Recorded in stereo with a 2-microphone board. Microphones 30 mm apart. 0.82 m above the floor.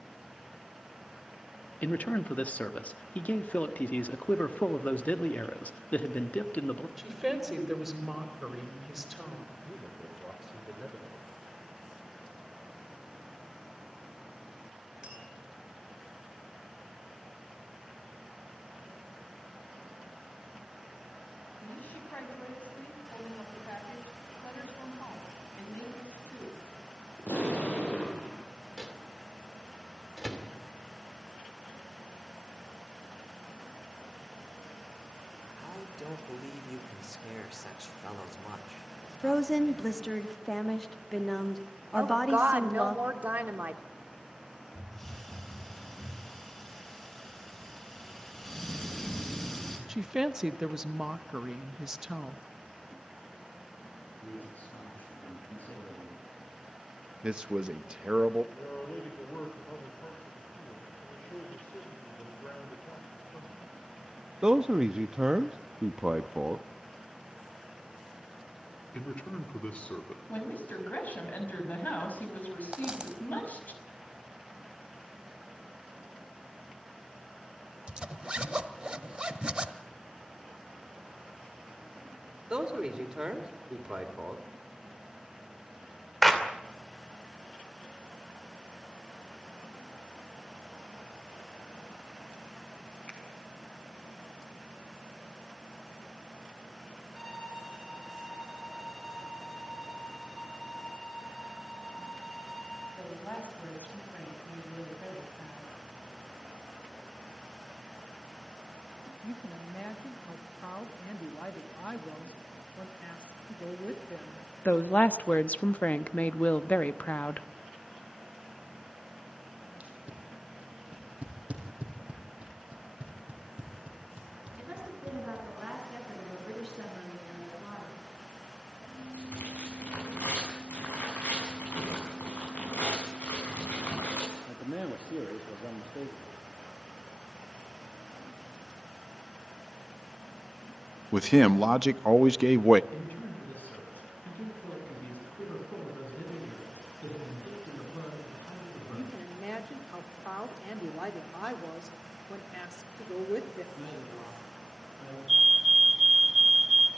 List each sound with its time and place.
1.8 s a man speaking: 60° left (ahead or behind), 1.4 m
7.0 s a woman speaking: 5° right (ahead or behind), 4 m
9.5 s a man speaking: centre (ahead or behind), 3 m
15.0 s tapping: 35° right (ahead or behind), 7.5 m
21.6 s a woman speaking: 70° left (ahead or behind), 5 m
27.2 s an explosion: 60° left (ahead or behind), 5 m
28.8 s a microwave: 15° left (ahead or behind), 2.5 m
35.6 s a man speaking: 15° left (ahead or behind), 2 m
39.2 s a woman speaking: 10° left (ahead or behind), 1.8 m
42.0 s a woman speaking: 75° right (ahead or behind), 1.9 m
44.8 s a hiss: 15° left (ahead or behind), 6 m
49.9 s a woman speaking: 20° right (ahead or behind), 1.0 m
54.2 s a man speaking: 70° left (ahead or behind), 9.5 m
57.2 s a man speaking: 35° right (ahead or behind), 0.8 m
58.5 s a man speaking: 55° left (ahead or behind), 3 m
64.4 s a man speaking: 25° right (ahead or behind), 0.7 m
68.9 s a man speaking: 50° left (ahead or behind), 1.9 m
70.3 s a woman speaking: 75° left (ahead or behind), 5 m
72.7 s a dropped coin: 35° right (ahead or behind), 2 m
77.9 s a zipper: 35° right (ahead or behind), 1.1 m
82.5 s a man speaking: 30° right (ahead or behind), 3 m
86.2 s a clap: 5° left (ahead or behind), 2.5 m
93.1 s a finger snap: 30° left (ahead or behind), 5.5 m
97.2 s a violin: 15° left (ahead or behind), 7 m
103.0 s a woman speaking: 65° left (ahead or behind), 5.5 m
109.2 s a woman speaking: 45° left (ahead or behind), 1.5 m
114.7 s a woman speaking: 60° left (ahead or behind), 0.8 m
119.8 s tape being pulled: 50° right (ahead or behind), 5 m
124.6 s a woman speaking: 25° right (ahead or behind), 9 m
128.9 s tearing paper: 80° left, 9 m
134.5 s a man speaking: 45° right (ahead or behind), 1.4 m
141.1 s a man speaking: 5° right (ahead or behind), 0.5 m
142.9 s a man speaking: 85° left, 7 m
148.9 s a woman speaking: 25° left (ahead or behind), 1.9 m
153.8 s a man speaking: 40° left (ahead or behind), 8.5 m
155.3 s a fire alarm: 10° left (ahead or behind), 3.5 m